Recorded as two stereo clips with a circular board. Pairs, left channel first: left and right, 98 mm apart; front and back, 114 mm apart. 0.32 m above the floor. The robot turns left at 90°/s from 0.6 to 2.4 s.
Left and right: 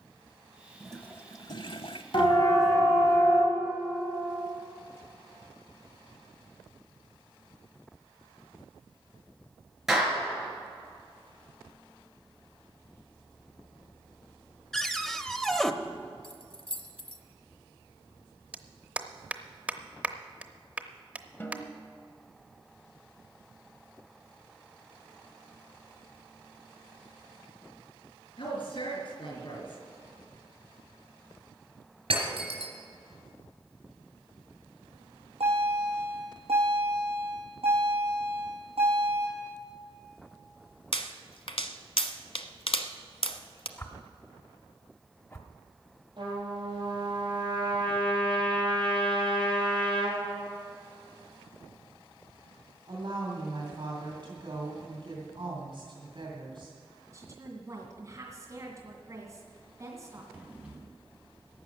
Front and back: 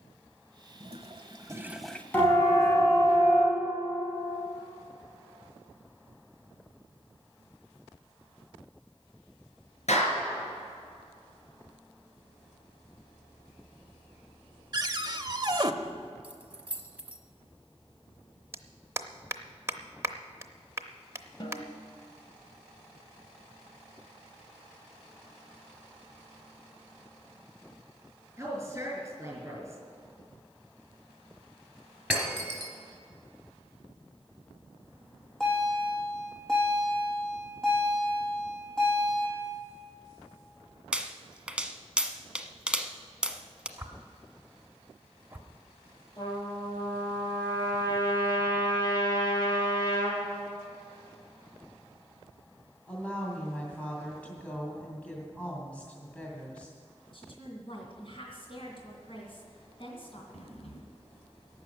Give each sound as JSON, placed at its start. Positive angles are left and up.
{"t": 0.8, "sound": "a toilet flushing", "azimuth_deg": -175, "distance_m": 0.7}
{"t": 2.1, "sound": "a siren", "azimuth_deg": 70, "distance_m": 4.0}
{"t": 9.9, "sound": "a clap", "azimuth_deg": -5, "distance_m": 3.5}
{"t": 14.7, "sound": "a cupboard door", "azimuth_deg": 170, "distance_m": 0.7}
{"t": 16.2, "sound": "keys jangling", "azimuth_deg": 105, "distance_m": 1.2}
{"t": 18.5, "sound": "a clap", "azimuth_deg": -150, "distance_m": 0.7}
{"t": 21.4, "sound": "a snare drum", "azimuth_deg": 30, "distance_m": 1.2}
{"t": 28.4, "sound": "a woman speaking", "azimuth_deg": 115, "distance_m": 4.5}
{"t": 32.1, "sound": "breaking glass", "azimuth_deg": -85, "distance_m": 3.0}
{"t": 34.8, "sound": "a bell", "azimuth_deg": -85, "distance_m": 5.5}
{"t": 40.9, "sound": "a pop", "azimuth_deg": 100, "distance_m": 0.9}
{"t": 43.8, "sound": "a whoosh", "azimuth_deg": 125, "distance_m": 1.2}
{"t": 46.2, "sound": "a trumpet", "azimuth_deg": -55, "distance_m": 4.0}
{"t": 52.9, "sound": "a woman speaking", "azimuth_deg": -75, "distance_m": 2.5}
{"t": 57.1, "sound": "a woman speaking", "azimuth_deg": -35, "distance_m": 2.5}
{"t": 60.3, "sound": "breathing", "azimuth_deg": -10, "distance_m": 3.0}